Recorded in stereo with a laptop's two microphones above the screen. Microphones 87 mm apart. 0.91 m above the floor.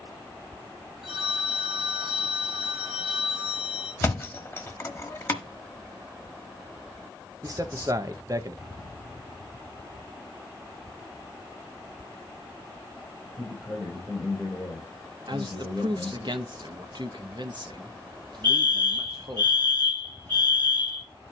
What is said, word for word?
He stepped aside, beckoning. As the proofs against him were too convincing to leave him much hope,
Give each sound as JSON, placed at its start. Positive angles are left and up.
{"t": 1.0, "sound": "a phone ringing", "side_deg": -5, "distance_m": 4.0}
{"t": 4.0, "sound": "a thud", "side_deg": 25, "distance_m": 1.2}
{"t": 7.4, "sound": "a man speaking", "side_deg": -40, "distance_m": 0.6}
{"t": 13.4, "sound": "a man speaking", "side_deg": 15, "distance_m": 3.5}
{"t": 15.3, "sound": "a man speaking", "side_deg": -60, "distance_m": 0.8}
{"t": 18.4, "sound": "a fire alarm", "side_deg": -60, "distance_m": 3.5}